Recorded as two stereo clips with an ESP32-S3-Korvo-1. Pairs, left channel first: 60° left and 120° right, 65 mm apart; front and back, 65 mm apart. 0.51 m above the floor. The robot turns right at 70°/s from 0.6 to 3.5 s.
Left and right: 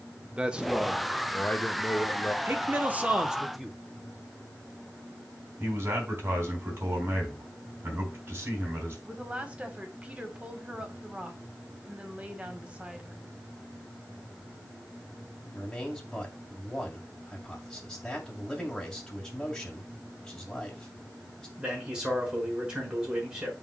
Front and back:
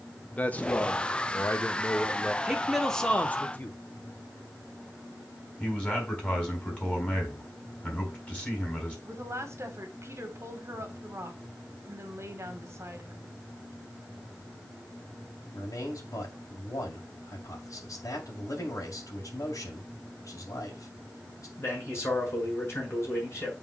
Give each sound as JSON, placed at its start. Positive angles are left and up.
{"t": 0.3, "sound": "a man speaking", "azimuth_deg": -50, "distance_m": 1.1}
{"t": 2.5, "sound": "a man speaking", "azimuth_deg": -105, "distance_m": 1.1}
{"t": 5.6, "sound": "a man speaking", "azimuth_deg": -70, "distance_m": 3.5}
{"t": 9.1, "sound": "a woman speaking", "azimuth_deg": 175, "distance_m": 1.7}
{"t": 15.5, "sound": "a man speaking", "azimuth_deg": -20, "distance_m": 2.5}
{"t": 21.6, "sound": "a man speaking", "azimuth_deg": -45, "distance_m": 5.0}